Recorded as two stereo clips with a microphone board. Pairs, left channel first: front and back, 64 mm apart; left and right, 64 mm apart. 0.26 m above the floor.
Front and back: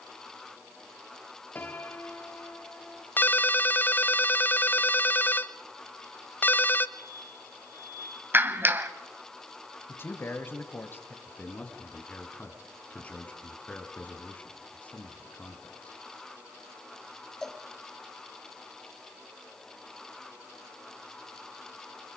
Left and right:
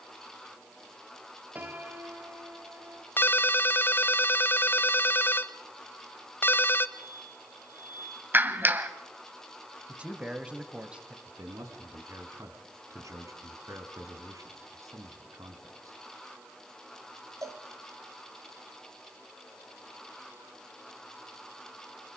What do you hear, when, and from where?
1.6 s a piano: 45° right, 1.7 m
3.2 s a ringtone: 45° left, 0.7 m
7.0 s an explosion: 30° right, 3.5 m
8.3 s a clap: 140° right, 1.2 m
9.9 s a man speaking: 25° right, 2.0 m
11.3 s a man speaking: 65° right, 3 m
17.4 s a cowbell: 80° right, 1.3 m